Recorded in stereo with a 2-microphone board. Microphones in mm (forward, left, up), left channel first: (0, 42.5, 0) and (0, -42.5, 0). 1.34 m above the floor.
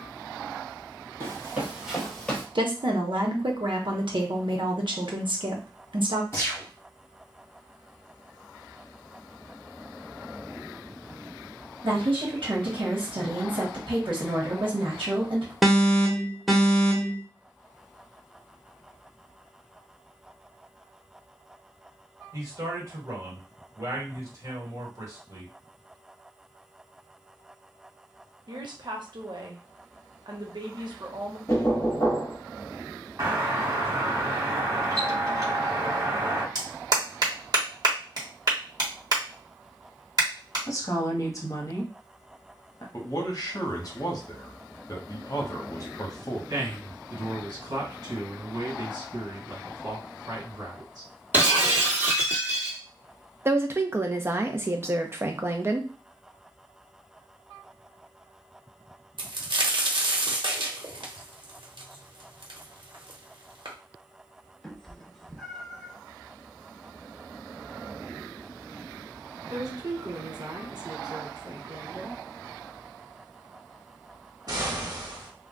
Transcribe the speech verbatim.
Just then a loud and quick rap on the table made all the children skip and stop. That he should return to Kara's study and set the papers in order was natural and... He started to run, wagging his tail more briskly. Years passed away, and the babies were all... A scholar needs money. But what assurance was there that the other was perforce? Bang! The door was clapped to, and away they scurried like a flock of frightened rabbits. There was a twinkle in his eye as he observed Frank Langdon. There was a twinkle in his eye as he observed Frank Langdon.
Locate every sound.
1.2 s running footsteps: 35° right (ahead or behind), 1.7 m; by 2.5 s 20° left (ahead or behind), 1.4 m
2.5 s a woman speaking: 70° right (ahead or behind), 0.8 m
6.3 s a gunshot: 30° left (ahead or behind), 1.1 m
11.8 s a woman speaking: 70° right (ahead or behind), 1.2 m
15.6 s an alarm: centre (ahead or behind), 1.2 m
22.3 s a man speaking: 40° right (ahead or behind), 1.4 m
28.5 s a woman speaking: 60° right (ahead or behind), 0.8 m
31.5 s knocking: 35° left (ahead or behind), 1.1 m
33.2 s a doorbell: 40° right (ahead or behind), 1.3 m
36.5 s a clap: 50° right (ahead or behind), 1.2 m
40.7 s a woman speaking: 40° left (ahead or behind), 0.9 m
42.9 s a man speaking: 45° left (ahead or behind), 0.9 m
46.5 s a man speaking: 45° right (ahead or behind), 1.6 m
51.3 s breaking glass: 20° right (ahead or behind), 1.6 m
53.5 s a woman speaking: 25° right (ahead or behind), 0.6 m
59.2 s a crack: 70° right (ahead or behind), 0.9 m
64.6 s a cat meowing: centre (ahead or behind), 0.6 m
69.5 s a woman speaking: 55° right (ahead or behind), 1.0 m
74.5 s an explosion: 50° right (ahead or behind), 0.9 m